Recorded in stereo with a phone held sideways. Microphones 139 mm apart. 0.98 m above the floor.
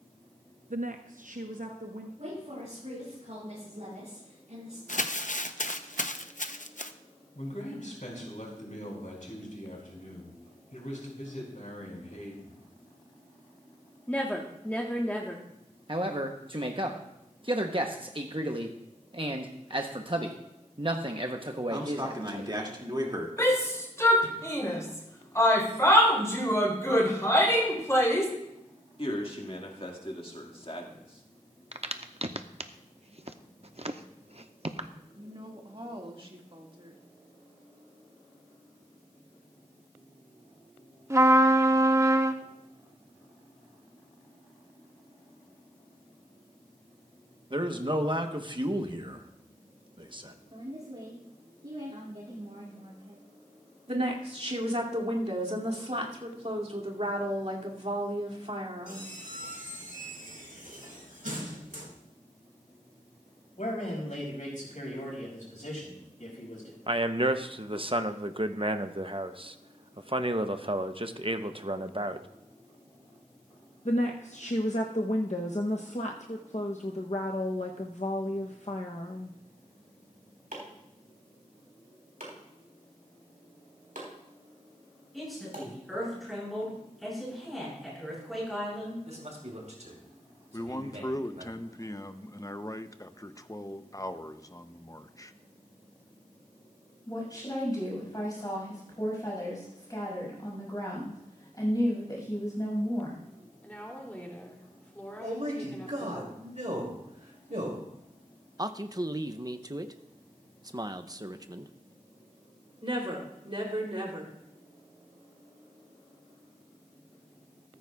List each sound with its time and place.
0.7 s a woman speaking: 70° right (ahead or behind), 0.5 m; by 2.1 s 80° right, 1.2 m
2.2 s a woman speaking: 50° right (ahead or behind), 7 m
4.9 s crumpling: 70° left (ahead or behind), 0.7 m
7.3 s a man speaking: 70° left (ahead or behind), 4.5 m
14.1 s a woman speaking: 15° left (ahead or behind), 1.1 m
15.9 s a man speaking: 40° right (ahead or behind), 0.8 m
21.7 s a man speaking: 30° right (ahead or behind), 2.5 m
23.4 s a shout: 25° left (ahead or behind), 3.5 m
29.0 s a man speaking: 45° left (ahead or behind), 1.9 m
31.7 s a crack: 50° right (ahead or behind), 0.6 m
35.1 s a woman speaking: 40° right (ahead or behind), 1.8 m
41.1 s a trumpet: 20° right (ahead or behind), 0.6 m
47.5 s a man speaking: 35° right (ahead or behind), 1.0 m
50.5 s a woman speaking: 50° right (ahead or behind), 2.5 m
53.9 s a woman speaking: 55° right (ahead or behind), 2.5 m
58.9 s a squeak: 75° right (ahead or behind), 2 m
63.6 s a man speaking: 65° left (ahead or behind), 5.5 m
66.9 s a man speaking: 40° right (ahead or behind), 0.7 m
73.8 s a woman speaking: 60° left (ahead or behind), 0.8 m
80.5 s chopping: 80° right, 4 m
85.1 s a man speaking: centre (ahead or behind), 7.5 m
89.0 s a man speaking: 60° right (ahead or behind), 4 m
90.5 s a man speaking: 25° left (ahead or behind), 0.6 m
97.1 s a woman speaking: 30° left (ahead or behind), 6 m
103.6 s a woman speaking: 10° left (ahead or behind), 3 m
105.2 s a man speaking: 65° right (ahead or behind), 2.5 m
108.6 s a man speaking: 30° right (ahead or behind), 0.5 m
112.8 s a woman speaking: 40° right (ahead or behind), 3 m